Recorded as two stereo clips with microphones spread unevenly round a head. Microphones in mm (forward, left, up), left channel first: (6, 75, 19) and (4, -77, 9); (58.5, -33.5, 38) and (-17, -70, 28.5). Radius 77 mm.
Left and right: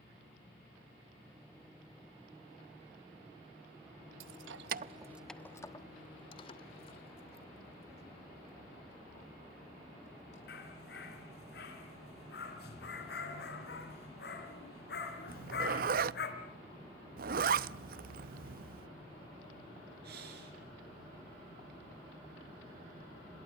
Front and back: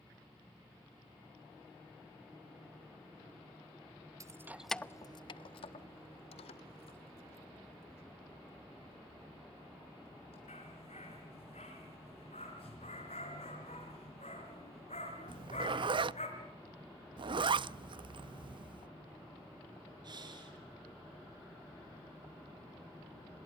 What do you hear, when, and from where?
4.2 s keys jangling: 100° right, 0.9 m; by 10.4 s 40° left, 6.5 m
10.5 s a dog barking: 70° left, 3.5 m
15.3 s a zipper: 125° right, 0.5 m
20.0 s breathing: 120° right, 6.5 m